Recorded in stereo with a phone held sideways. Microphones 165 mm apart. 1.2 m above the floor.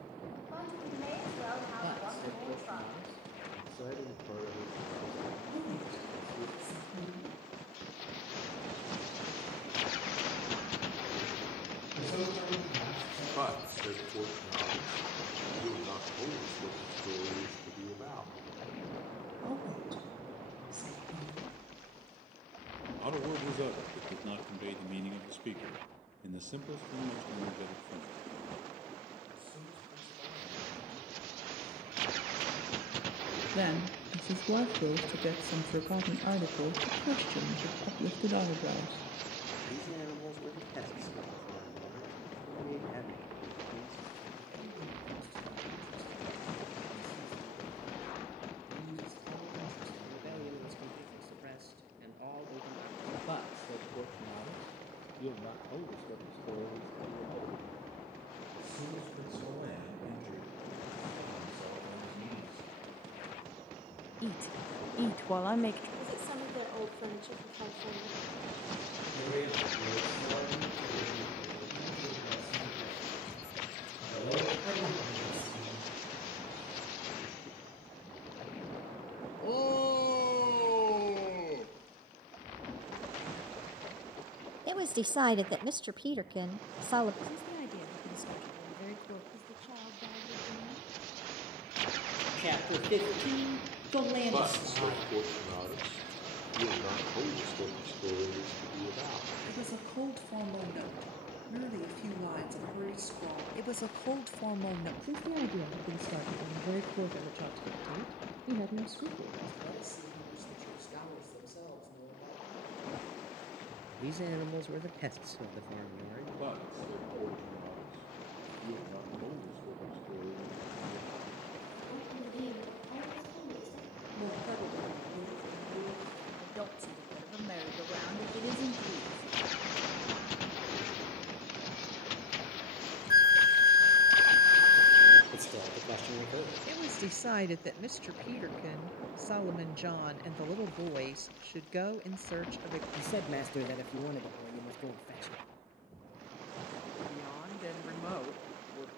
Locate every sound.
0.5 s a woman speaking: 15° right (ahead or behind), 8 m
1.8 s a man speaking: 55° right (ahead or behind), 1.8 m
3.5 s a man speaking: 25° left (ahead or behind), 3.5 m
5.5 s a woman speaking: 50° right (ahead or behind), 8.5 m
11.9 s a man speaking: 80° left, 7.5 m
13.3 s a man speaking: 15° right (ahead or behind), 4 m
19.4 s a woman speaking: 25° right (ahead or behind), 6 m
23.0 s a man speaking: 50° right (ahead or behind), 1.4 m
29.3 s a man speaking: 30° right (ahead or behind), 7 m
33.5 s a woman speaking: 70° right (ahead or behind), 1.7 m
39.7 s a man speaking: 15° left (ahead or behind), 3 m
44.4 s a man speaking: 70° right (ahead or behind), 8 m
50.0 s a man speaking: 75° right (ahead or behind), 1.6 m
53.3 s a man speaking: 40° left (ahead or behind), 1.5 m
58.5 s a man speaking: 75° right (ahead or behind), 5 m
64.2 s a woman speaking: 15° left (ahead or behind), 0.8 m
66.0 s a woman speaking: 35° right (ahead or behind), 4 m
69.1 s a man speaking: 75° left (ahead or behind), 9 m
74.6 s a man speaking: 10° right (ahead or behind), 6 m
79.4 s a shout: 70° left (ahead or behind), 1.5 m
84.7 s a woman speaking: 30° right (ahead or behind), 0.6 m
87.2 s a woman speaking: 55° left (ahead or behind), 1.6 m
89.3 s a woman speaking: 40° right (ahead or behind), 1.7 m
92.4 s a man speaking: 50° right (ahead or behind), 4 m
94.3 s a man speaking: 35° right (ahead or behind), 3 m
99.5 s a woman speaking: 70° right (ahead or behind), 2.5 m
103.5 s a woman speaking: 65° left (ahead or behind), 0.5 m
105.0 s a woman speaking: 75° right (ahead or behind), 1.2 m
109.6 s a woman speaking: 70° left (ahead or behind), 5.5 m
114.0 s a man speaking: 85° right, 0.5 m
116.4 s a man speaking: 50° right (ahead or behind), 1.7 m
121.8 s a woman speaking: 65° left (ahead or behind), 7 m
124.2 s a woman speaking: 85° right, 3 m
126.4 s a woman speaking: 15° right (ahead or behind), 3 m
133.1 s a flute: 65° left (ahead or behind), 0.6 m
135.3 s a man speaking: 45° right (ahead or behind), 3 m
136.7 s a woman speaking: 70° right (ahead or behind), 0.6 m
142.9 s a man speaking: 85° left, 1.1 m
147.1 s a woman speaking: 10° left (ahead or behind), 1.8 m